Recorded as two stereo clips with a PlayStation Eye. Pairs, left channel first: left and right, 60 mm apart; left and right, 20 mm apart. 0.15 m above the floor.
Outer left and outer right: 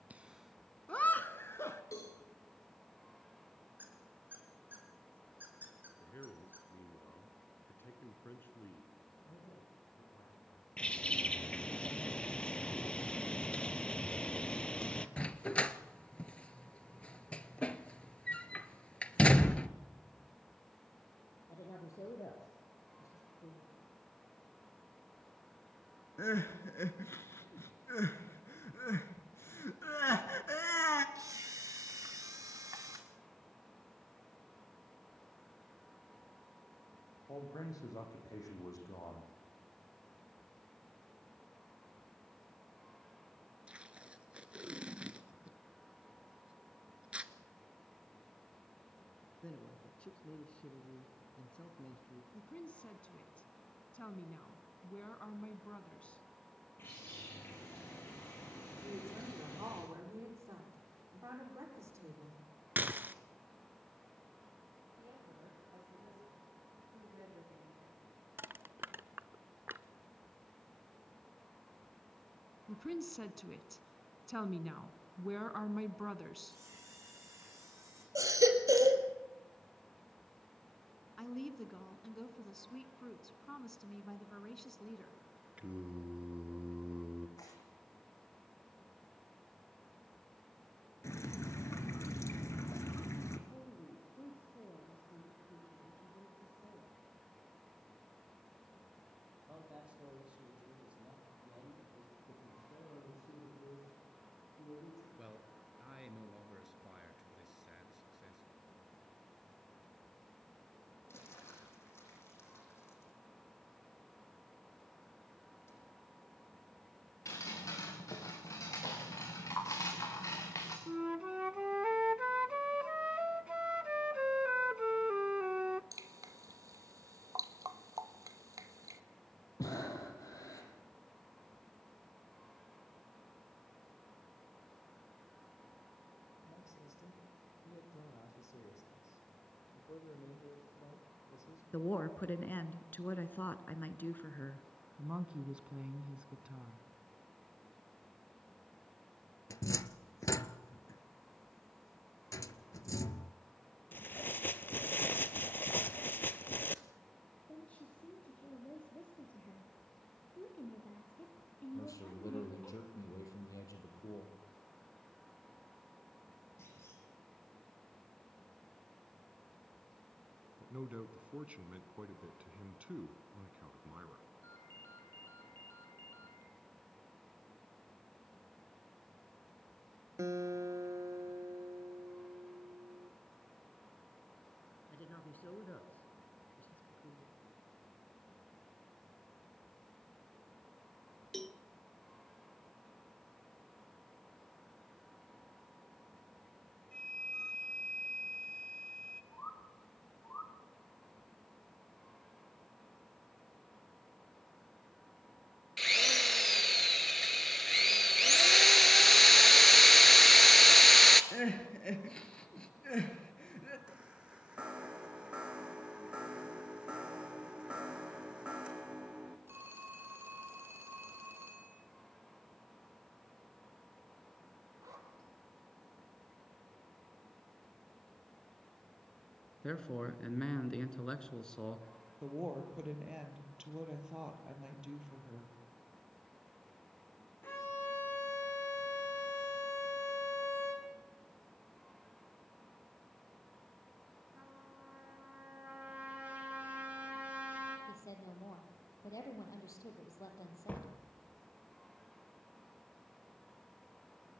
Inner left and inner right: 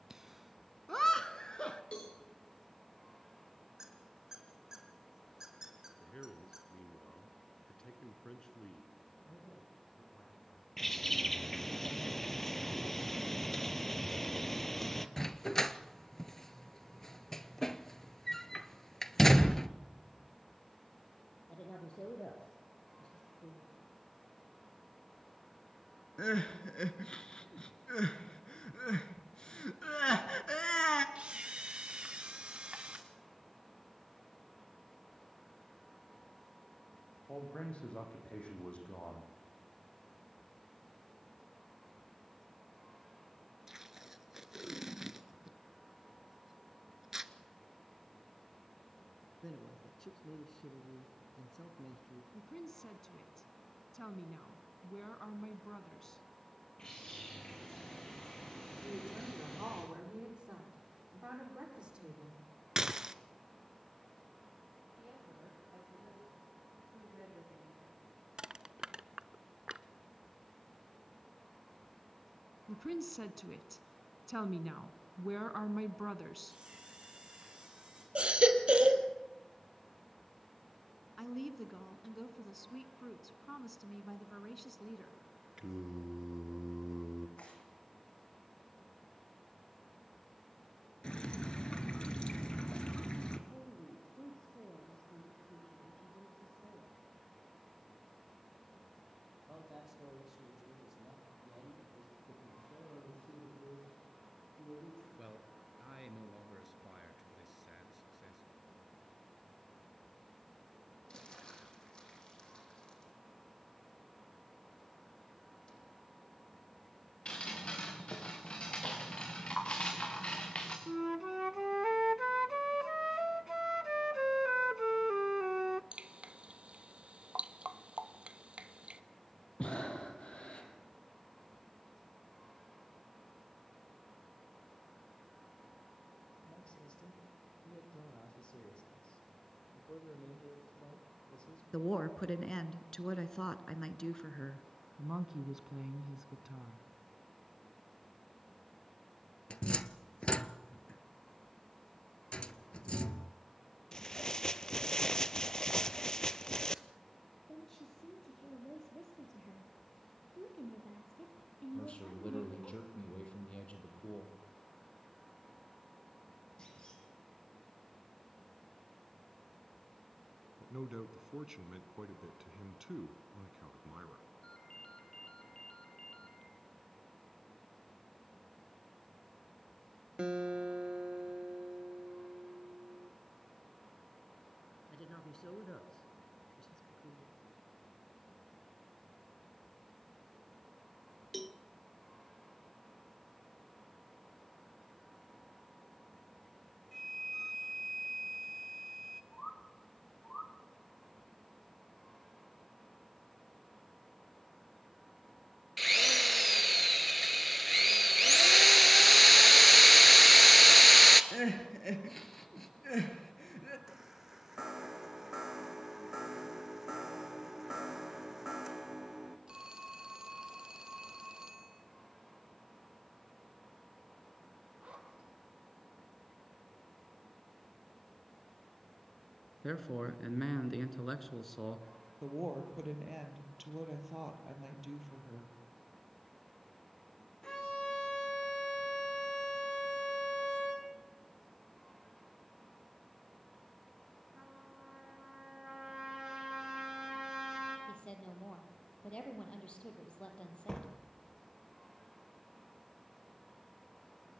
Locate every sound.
0.1 s laughter: 25° right (ahead or behind), 1.2 m; by 1.8 s 50° left (ahead or behind), 2.0 m
1.9 s a cowbell: 65° left (ahead or behind), 8 m
3.8 s a squeak: 30° right (ahead or behind), 4 m
6.0 s a man speaking: 35° left (ahead or behind), 2 m
9.2 s a man speaking: 70° left (ahead or behind), 9.5 m
10.8 s a bird: 20° left (ahead or behind), 1.5 m
15.2 s a dog barking: 20° left (ahead or behind), 1.1 m
21.5 s a woman speaking: 65° left (ahead or behind), 3.5 m
26.2 s crying: 45° left (ahead or behind), 1.5 m
31.1 s a camera shutter: 70° right (ahead or behind), 3.5 m
37.3 s a man speaking: 80° left, 6.5 m
43.7 s tape being pulled: 20° right (ahead or behind), 1.2 m
49.4 s a man speaking: 20° left (ahead or behind), 1.6 m
52.3 s a woman speaking: 20° left (ahead or behind), 1.1 m
56.8 s a bird: 40° left (ahead or behind), 9 m
58.8 s a woman speaking: 50° right (ahead or behind), 8 m
62.8 s dishes clattering: 30° right (ahead or behind), 1.2 m
65.0 s a woman speaking: 60° right (ahead or behind), 9.5 m
68.4 s crushing: 40° right (ahead or behind), 0.7 m
72.7 s a woman speaking: centre (ahead or behind), 1.1 m
76.5 s a camera shutter: 60° right (ahead or behind), 7 m
78.2 s a baby crying: 70° right (ahead or behind), 2.5 m
81.2 s a woman speaking: 5° left (ahead or behind), 1.6 m
85.6 s singing: 25° right (ahead or behind), 2.5 m
87.4 s tearing paper: 80° left, 4.5 m
91.0 s dripping: 55° left (ahead or behind), 2.5 m
93.5 s a woman speaking: 30° left (ahead or behind), 4.5 m
99.4 s a man speaking: 20° right (ahead or behind), 7.5 m
102.3 s a man speaking: 65° left (ahead or behind), 7.5 m
105.2 s a man speaking: 5° right (ahead or behind), 2.5 m
111.1 s crumpling: 45° left (ahead or behind), 8.5 m
117.2 s dripping: 60° left (ahead or behind), 5 m
120.9 s a flute: 20° right (ahead or behind), 0.6 m
125.9 s dripping: 70° right (ahead or behind), 1.1 m
129.6 s breathing: 75° left (ahead or behind), 4.5 m
136.5 s a man speaking: 60° left (ahead or behind), 5 m
141.7 s a woman speaking: 30° left (ahead or behind), 1.6 m
145.0 s a woman speaking: 20° right (ahead or behind), 1.1 m
149.5 s a cupboard door: 65° left (ahead or behind), 0.9 m
153.9 s tearing paper: 35° left (ahead or behind), 0.8 m
157.5 s a woman speaking: 20° left (ahead or behind), 3 m
161.7 s a man speaking: 70° left (ahead or behind), 4.5 m
166.6 s a clunk: 45° left (ahead or behind), 7 m
170.6 s a man speaking: 20° right (ahead or behind), 1.1 m
174.4 s a ringtone: 50° left (ahead or behind), 2.5 m
180.2 s a guitar: 60° right (ahead or behind), 0.8 m
184.9 s a woman speaking: 30° left (ahead or behind), 1.9 m
191.3 s a cowbell: 5° left (ahead or behind), 0.7 m
196.9 s a flute: 15° left (ahead or behind), 0.9 m
199.3 s a bird: 30° left (ahead or behind), 2.0 m
205.8 s a drill: 5° left (ahead or behind), 1.3 m
211.3 s crying: 15° left (ahead or behind), 3 m
213.9 s a chime: 20° right (ahead or behind), 2.5 m
219.5 s a phone ringing: 40° right (ahead or behind), 3.5 m
224.8 s a zipper: 70° right (ahead or behind), 5.5 m
229.6 s a man speaking: 10° left (ahead or behind), 1.8 m
232.2 s a woman speaking: 10° right (ahead or behind), 4.5 m
237.4 s a violin: 35° left (ahead or behind), 7.5 m
244.4 s a trumpet: 25° right (ahead or behind), 9 m
247.9 s a woman speaking: 65° left (ahead or behind), 4 m
250.7 s a door slam: 25° left (ahead or behind), 3 m